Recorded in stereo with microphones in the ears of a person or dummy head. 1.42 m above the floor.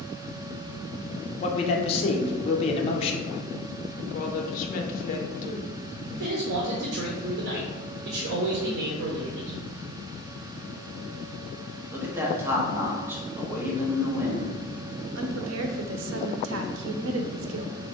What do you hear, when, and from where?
1.4 s a man speaking: 35° left (ahead or behind), 0.8 m
4.1 s a woman speaking: 50° left (ahead or behind), 0.7 m
6.1 s a man speaking: 80° right, 0.7 m
11.9 s a man speaking: 15° right (ahead or behind), 1.2 m
15.2 s a woman speaking: 75° right (ahead or behind), 0.6 m